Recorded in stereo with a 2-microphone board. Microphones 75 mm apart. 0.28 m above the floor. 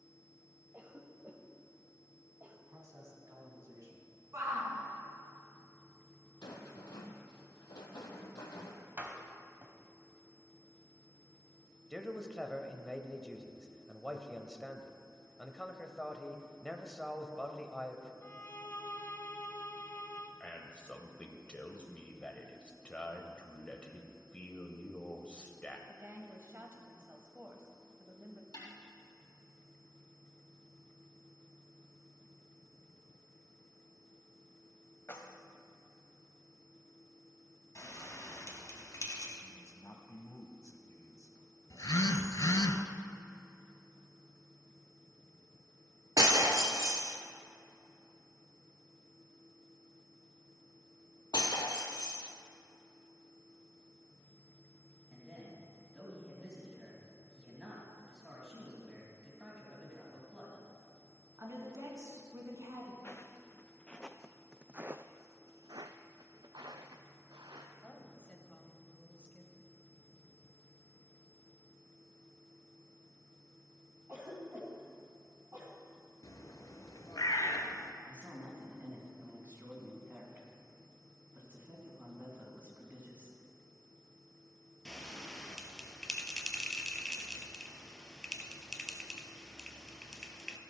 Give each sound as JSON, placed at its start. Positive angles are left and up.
{"t": 0.7, "sound": "a cough", "side_deg": -25, "distance_m": 0.9}
{"t": 2.7, "sound": "a man speaking", "side_deg": -50, "distance_m": 2.0}
{"t": 4.3, "sound": "a shout", "side_deg": -45, "distance_m": 3.5}
{"t": 6.4, "sound": "a rattle", "side_deg": 85, "distance_m": 1.4}
{"t": 9.0, "sound": "a door slam", "side_deg": -30, "distance_m": 1.2}
{"t": 11.9, "sound": "a man speaking", "side_deg": 10, "distance_m": 0.9}
{"t": 18.2, "sound": "a violin", "side_deg": 30, "distance_m": 0.6}
{"t": 20.4, "sound": "a man speaking", "side_deg": 15, "distance_m": 0.9}
{"t": 25.9, "sound": "a woman speaking", "side_deg": -35, "distance_m": 1.1}
{"t": 28.5, "sound": "a snare drum", "side_deg": 75, "distance_m": 4.0}
{"t": 35.1, "sound": "keys jangling", "side_deg": 35, "distance_m": 1.1}
{"t": 37.8, "sound": "a bell", "side_deg": 50, "distance_m": 2.5}
{"t": 39.4, "sound": "a man speaking", "side_deg": 45, "distance_m": 1.3}
{"t": 41.7, "sound": "a phone buzzing", "side_deg": 60, "distance_m": 0.7}
{"t": 46.2, "sound": "breaking glass", "side_deg": -55, "distance_m": 1.0}
{"t": 51.3, "sound": "breaking glass", "side_deg": 75, "distance_m": 1.1}
{"t": 55.1, "sound": "a man speaking", "side_deg": -10, "distance_m": 2.5}
{"t": 61.4, "sound": "a woman speaking", "side_deg": -45, "distance_m": 2.5}
{"t": 63.0, "sound": "footsteps", "side_deg": 30, "distance_m": 1.1}
{"t": 67.8, "sound": "a woman speaking", "side_deg": 20, "distance_m": 1.5}
{"t": 74.1, "sound": "a cough", "side_deg": -45, "distance_m": 2.5}
{"t": 76.2, "sound": "a bird", "side_deg": 55, "distance_m": 1.0}
{"t": 78.0, "sound": "a man speaking", "side_deg": -30, "distance_m": 3.0}
{"t": 84.8, "sound": "a bell", "side_deg": 10, "distance_m": 1.2}